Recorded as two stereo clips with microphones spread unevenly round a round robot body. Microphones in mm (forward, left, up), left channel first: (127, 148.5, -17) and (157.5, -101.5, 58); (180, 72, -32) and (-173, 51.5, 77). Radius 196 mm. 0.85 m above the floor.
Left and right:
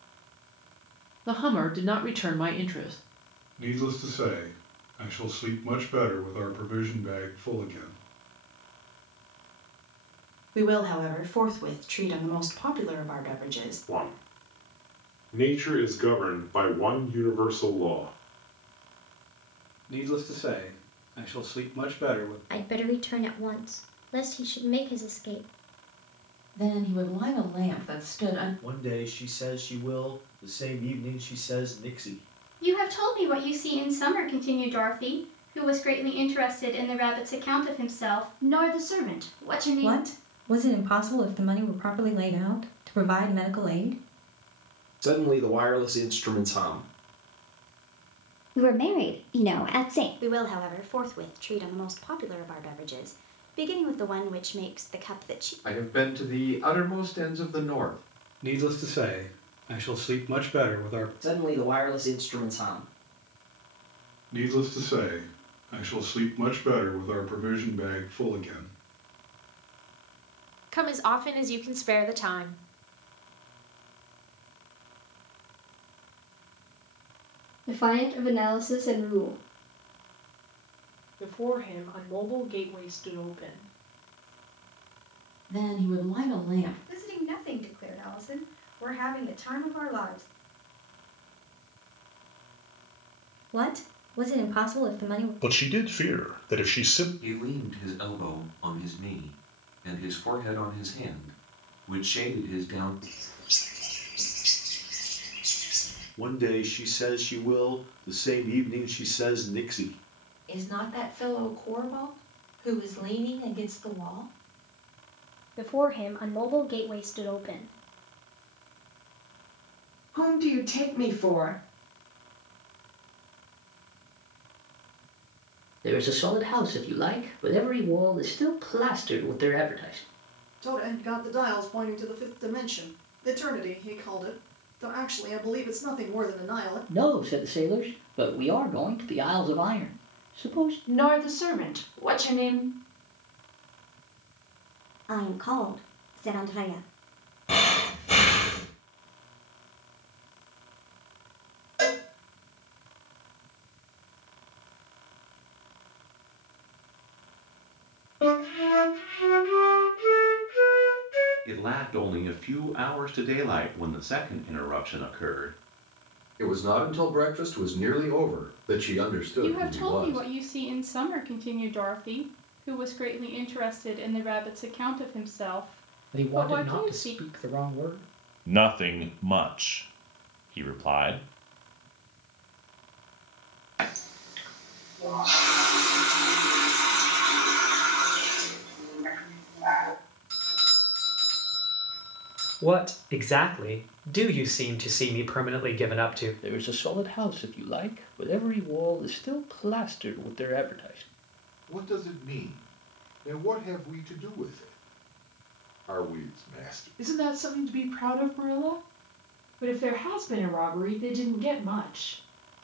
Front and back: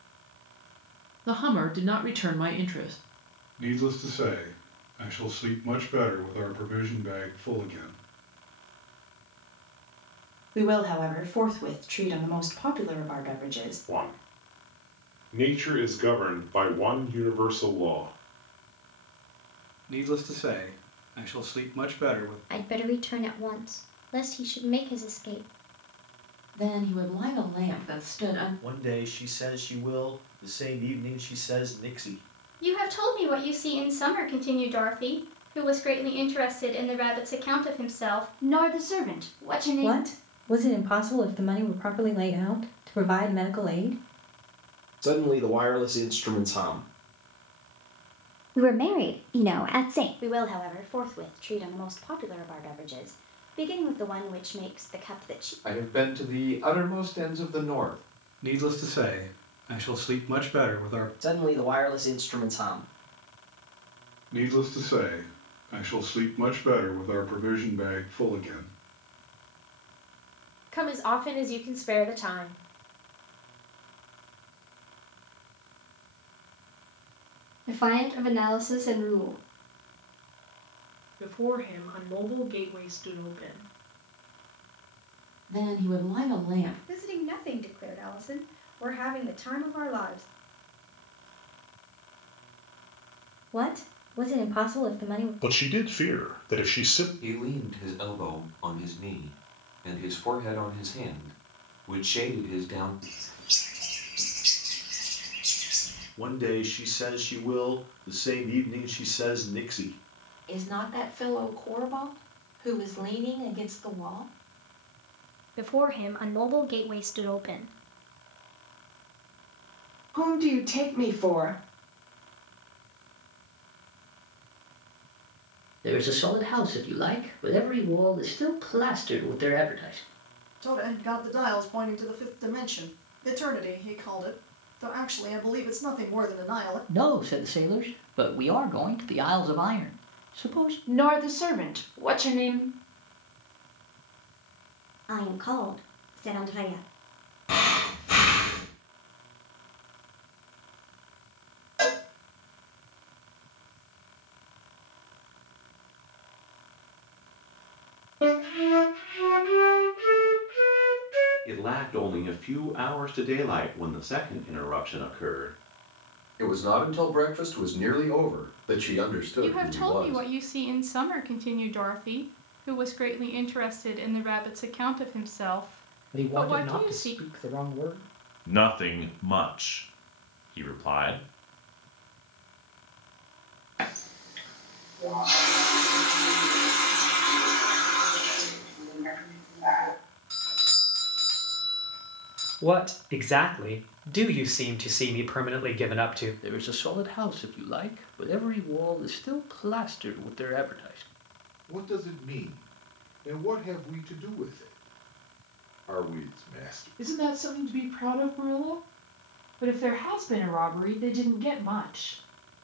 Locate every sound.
1.3 s a woman speaking: 140° left, 0.6 m
3.6 s a man speaking: 110° right, 1.6 m
10.6 s a woman speaking: 105° right, 1.2 m
13.9 s a man speaking: 110° left, 1.9 m
19.9 s a man speaking: 140° left, 0.8 m
22.5 s a woman speaking: 60° left, 0.9 m
26.6 s a woman speaking: 115° left, 1.9 m
28.6 s a man speaking: 165° left, 1.2 m
32.6 s a woman speaking: 70° left, 2.5 m
38.4 s a woman speaking: 80° right, 1.5 m
39.8 s a woman speaking: 75° right, 0.9 m
45.0 s a man speaking: 80° right, 0.6 m
48.6 s a woman speaking: 85° left, 0.7 m
50.2 s a woman speaking: 75° right, 0.7 m
55.6 s a man speaking: 95° left, 2.5 m
58.4 s a man speaking: 145° right, 0.8 m
61.2 s a man speaking: 150° right, 0.8 m
64.3 s a man speaking: 125° right, 1.2 m
70.7 s a woman speaking: 70° right, 0.6 m
77.7 s a woman speaking: 150° left, 1.2 m
81.2 s a woman speaking: 120° left, 1.1 m
85.5 s a woman speaking: 140° right, 2.0 m
86.9 s a woman speaking: 85° left, 2 m
93.5 s a woman speaking: 70° right, 0.8 m
95.4 s a man speaking: 60° left, 0.9 m
97.2 s a man speaking: 80° left, 2.5 m
103.0 s a bird: 150° left, 1.3 m
106.2 s a man speaking: 65° left, 1.7 m
110.5 s a woman speaking: 90° left, 2.5 m
115.6 s a woman speaking: 140° left, 0.5 m
120.1 s a woman speaking: 100° left, 1.9 m
125.8 s a man speaking: 120° right, 1.0 m
130.6 s a woman speaking: 130° right, 1.1 m
136.9 s a man speaking: 155° right, 0.5 m
140.9 s a woman speaking: 85° left, 1.5 m
145.1 s a woman speaking: 70° left, 2.5 m
147.5 s breathing: 35° left, 0.7 m
151.8 s a cowbell: 145° right, 2.0 m
158.2 s a flute: 115° left, 1.9 m
161.4 s a man speaking: 75° right, 1.5 m
166.4 s a man speaking: 145° right, 1.7 m
169.4 s a woman speaking: 170° right, 0.6 m
176.1 s a man speaking: 50° right, 0.8 m
178.5 s a man speaking: 15° right, 0.7 m
183.8 s a running tap: 105° right, 0.6 m
190.3 s a doorbell: 130° right, 1.2 m
192.6 s a man speaking: 60° left, 0.9 m
196.4 s a man speaking: 45° left, 0.8 m
201.7 s a man speaking: 65° left, 2.5 m
207.0 s a woman speaking: 95° right, 0.6 m
209.6 s a woman speaking: 140° right, 0.8 m